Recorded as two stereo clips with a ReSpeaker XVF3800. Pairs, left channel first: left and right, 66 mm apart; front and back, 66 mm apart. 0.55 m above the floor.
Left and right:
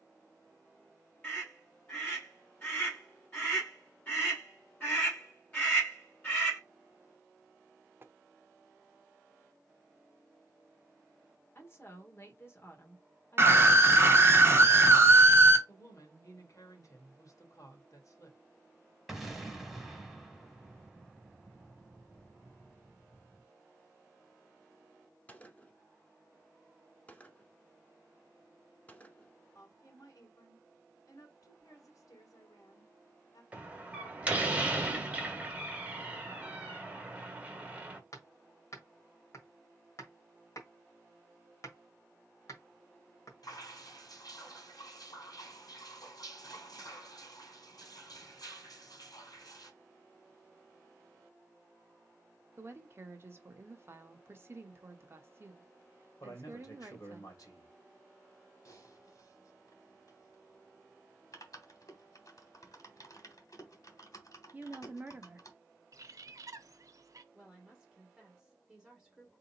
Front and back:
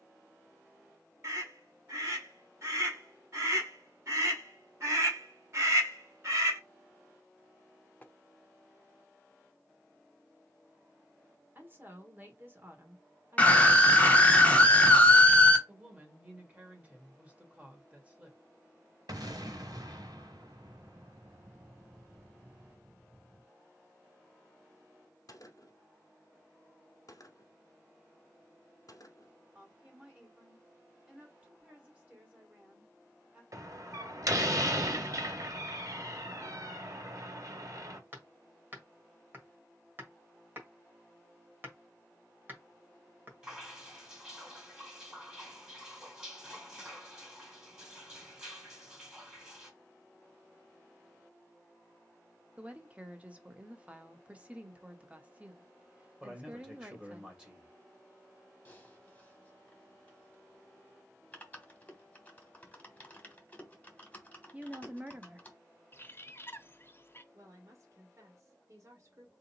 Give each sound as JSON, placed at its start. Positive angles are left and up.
{"t": 1.2, "sound": "a scream", "azimuth_deg": 145, "distance_m": 1.8}
{"t": 8.0, "sound": "tapping", "azimuth_deg": -55, "distance_m": 0.5}
{"t": 11.6, "sound": "a woman speaking", "azimuth_deg": 135, "distance_m": 1.5}
{"t": 13.4, "sound": "a scream", "azimuth_deg": -60, "distance_m": 1.2}
{"t": 15.7, "sound": "a woman speaking", "azimuth_deg": 115, "distance_m": 1.6}
{"t": 19.1, "sound": "an explosion", "azimuth_deg": 180, "distance_m": 1.4}
{"t": 25.3, "sound": "a gunshot", "azimuth_deg": 25, "distance_m": 1.0}
{"t": 29.6, "sound": "a woman speaking", "azimuth_deg": 115, "distance_m": 2.5}
{"t": 33.5, "sound": "a door slam", "azimuth_deg": -155, "distance_m": 1.3}
{"t": 38.1, "sound": "hammering", "azimuth_deg": 125, "distance_m": 1.7}
{"t": 43.4, "sound": "dripping", "azimuth_deg": 105, "distance_m": 2.5}
{"t": 52.6, "sound": "a woman speaking", "azimuth_deg": -115, "distance_m": 0.9}
{"t": 56.2, "sound": "a man speaking", "azimuth_deg": 105, "distance_m": 2.0}
{"t": 58.6, "sound": "typing on a keyboard", "azimuth_deg": 70, "distance_m": 1.4}
{"t": 64.5, "sound": "a woman speaking", "azimuth_deg": -130, "distance_m": 0.8}
{"t": 65.9, "sound": "a bird", "azimuth_deg": -55, "distance_m": 0.6}
{"t": 67.3, "sound": "a woman speaking", "azimuth_deg": 180, "distance_m": 1.6}